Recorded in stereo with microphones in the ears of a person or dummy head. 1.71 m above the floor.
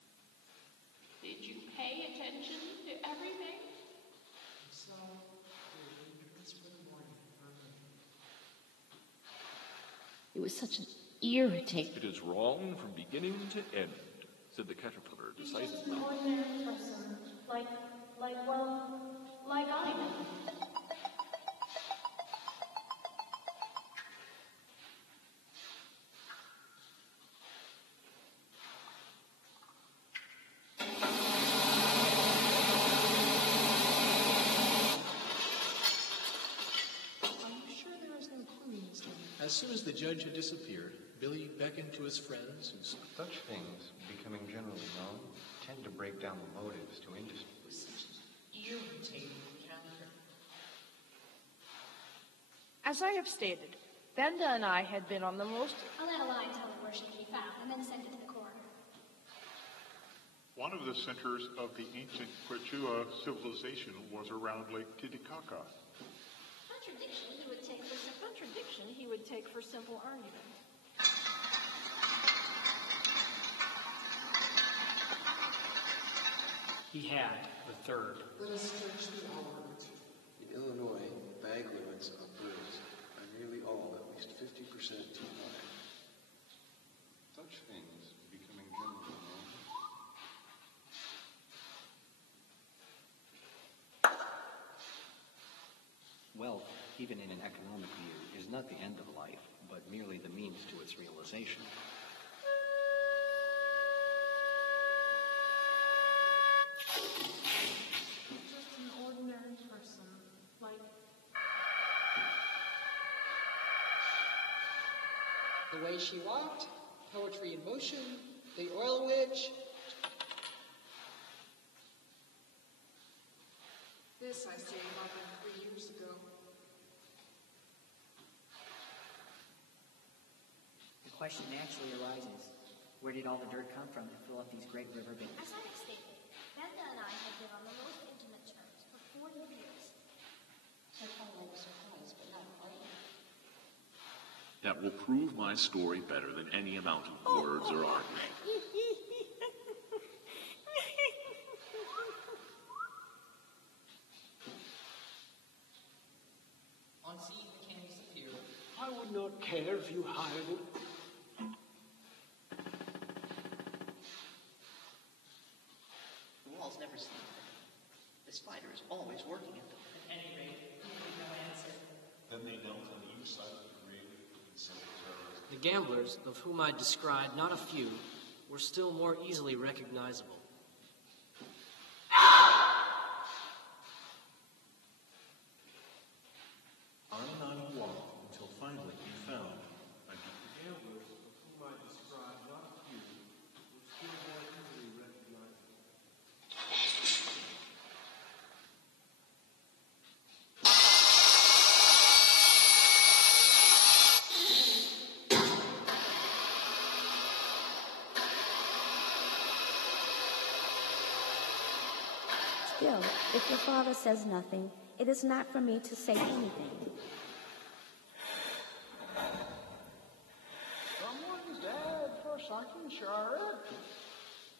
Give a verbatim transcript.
Did you pay attention to everything? I saw the entrance for the morning. It was such an irritating... It is wrong from beginning to end, said the caterpillar decisively. Just an ordinary person, like, like, well, like I am. As soon as the judge had disappeared, Billy beckoned to his friends who... Such things, becoming generally known, tend to break down the motives to industry. It was such an irritating encounter. As I have stated, Benda and I had been on the most... I'll let a lie tell it where she can be found, and then send it to the coroner. One of the centers of the ancient Quechua civilization was around Lake Titicaca. Contradiction he would take for contradiction he would take for simple argument. He had the third. Let us stretch the hour. In Illinois, bag limits on birds are nearly all at least fifty percent too high. Such things becoming generally known. Wealth, even in an economic view, is not the end of life, but merely the means to its realization. Just an ordinary person, like... The way she walked, poetry in motion, the oil witch... This I say more than three years ago. The question naturally arises, where did all the dirt come from to fill up these great river beds? As I have stated, Benda and I had been on the most intimate terms for forty years. So far like surprised, but not quite. That will prove my story better than any amount of words or argument. On seeing the canvas appear, I would not care if you hired it. The walls never sleep. The spider is always working at them. At any rate, no answer. Then they knelt on each side of the grave and said the gamblers, of whom I described not a few, were still more easily recognizable. On and on he walked until finally he found a gamblers, of whom I described not a few, were still more easily recognizable. Still, if your father says nothing, it is not for me to say anything. Someone's dead for sucking shark.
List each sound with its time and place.
1.2 s a woman speaking: 40° left (ahead or behind), 4 m
4.6 s a woman speaking: 65° left (ahead or behind), 7.5 m
10.3 s a woman speaking: 5° left (ahead or behind), 0.7 m
11.9 s a man speaking: 45° left (ahead or behind), 0.8 m
15.4 s a woman speaking: 40° left (ahead or behind), 7.5 m
20.5 s a ringtone: 15° right (ahead or behind), 0.8 m
24.0 s a whoosh: 15° left (ahead or behind), 3.5 m
30.8 s a hair dryer: 5° left (ahead or behind), 2 m
35.1 s dishes clattering: 15° left (ahead or behind), 2.5 m
37.4 s a woman speaking: 40° right (ahead or behind), 1.6 m
39.4 s a man speaking: 60° left (ahead or behind), 2.0 m
43.2 s a man speaking: centre (ahead or behind), 1.7 m
47.6 s a woman speaking: 10° right (ahead or behind), 8 m
52.9 s a woman speaking: 10° right (ahead or behind), 0.6 m
56.0 s a woman speaking: 75° left (ahead or behind), 4 m
60.6 s a man speaking: 10° left (ahead or behind), 1.2 m
66.7 s a woman speaking: 75° left (ahead or behind), 6.5 m
68.2 s a woman speaking: 40° left (ahead or behind), 1.4 m
71.0 s a chime: 15° right (ahead or behind), 0.5 m
76.9 s a man speaking: 75° left (ahead or behind), 1.8 m
78.4 s a woman speaking: 20° left (ahead or behind), 8 m
80.4 s a man speaking: 65° left (ahead or behind), 3.5 m
87.3 s a man speaking: 5° left (ahead or behind), 4 m
88.7 s a bird: 30° left (ahead or behind), 3 m
94.0 s a clap: 40° left (ahead or behind), 1.4 m
96.3 s a man speaking: 35° left (ahead or behind), 1.3 m
102.4 s a flute: 50° left (ahead or behind), 1.0 m
106.8 s tape being pulled: 20° left (ahead or behind), 4.5 m
108.3 s a woman speaking: 70° left (ahead or behind), 3 m
111.3 s an alarm: 60° left (ahead or behind), 5 m
115.7 s a woman speaking: 30° right (ahead or behind), 1.7 m
120.0 s a dropped coin: 30° left (ahead or behind), 1.4 m
124.2 s a woman speaking: 75° left (ahead or behind), 4 m
131.1 s a man speaking: 50° left (ahead or behind), 2 m
135.4 s a woman speaking: 65° left (ahead or behind), 2.5 m
140.9 s a woman speaking: 25° right (ahead or behind), 4 m
144.6 s a man speaking: 55° right (ahead or behind), 0.6 m
147.2 s laughter: 45° left (ahead or behind), 1.0 m
151.9 s a bird: centre (ahead or behind), 1.0 m
157.0 s a man speaking: 20° right (ahead or behind), 7 m
158.8 s a man speaking: 10° left (ahead or behind), 1.7 m
160.8 s a toilet flushing: 35° right (ahead or behind), 0.6 m
162.5 s a gunshot: 45° left (ahead or behind), 0.6 m
166.4 s a man speaking: centre (ahead or behind), 3.5 m
169.9 s a woman speaking: 65° left (ahead or behind), 9 m
172.3 s a man speaking: 15° right (ahead or behind), 7.5 m
175.5 s a man speaking: 70° right (ahead or behind), 0.8 m
182.1 s a scream: 40° left (ahead or behind), 6.5 m
187.1 s a man speaking: 55° left (ahead or behind), 3 m
190.4 s a man speaking: 60° left (ahead or behind), 2.5 m
196.5 s a sneeze: 10° left (ahead or behind), 4.5 m
200.7 s sawing: 45° left (ahead or behind), 1.2 m
204.3 s breathing: 5° right (ahead or behind), 6 m
205.8 s a blender: 75° left (ahead or behind), 5 m
212.7 s a woman speaking: 60° left (ahead or behind), 0.5 m
216.2 s breathing: 40° left (ahead or behind), 1.9 m
221.0 s a man speaking: 30° left (ahead or behind), 1.8 m